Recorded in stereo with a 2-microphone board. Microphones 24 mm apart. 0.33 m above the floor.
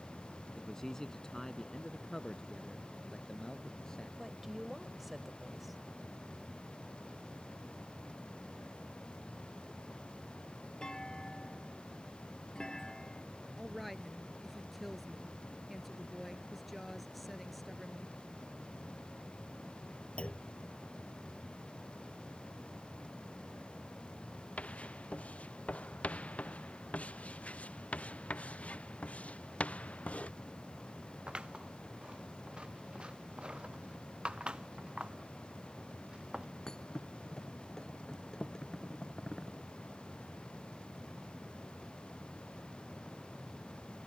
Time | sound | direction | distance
0.6 | a man speaking | 20° left (ahead or behind) | ?
4.2 | a woman speaking | 5° right (ahead or behind) | ?
10.8 | a clunk | 30° left (ahead or behind) | ?
13.6 | a woman speaking | centre (ahead or behind) | ?
20.2 | a clunk | 70° left (ahead or behind) | ?
24.6 | writing | 90° left | ?
31.3 | scissors | 50° right (ahead or behind) | ?
36.7 | a thud | 25° left (ahead or behind) | ?